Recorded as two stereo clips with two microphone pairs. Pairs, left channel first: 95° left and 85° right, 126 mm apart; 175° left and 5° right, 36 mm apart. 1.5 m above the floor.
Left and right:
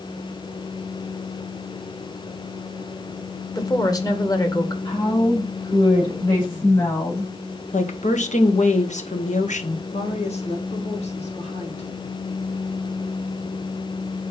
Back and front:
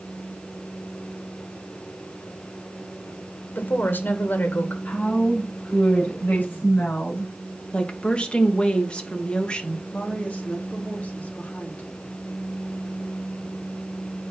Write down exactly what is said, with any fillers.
The forest never let her go. How good they smelled. Like bursting waves from the ocean. Marius left the horses behind him.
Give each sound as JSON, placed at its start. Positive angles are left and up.
{"t": 3.5, "sound": "a woman speaking", "azimuth_deg": 155, "distance_m": 1.8}
{"t": 4.8, "sound": "a woman speaking", "azimuth_deg": 145, "distance_m": 5.5}
{"t": 7.7, "sound": "a woman speaking", "azimuth_deg": 115, "distance_m": 1.7}
{"t": 9.9, "sound": "a woman speaking", "azimuth_deg": 130, "distance_m": 3.0}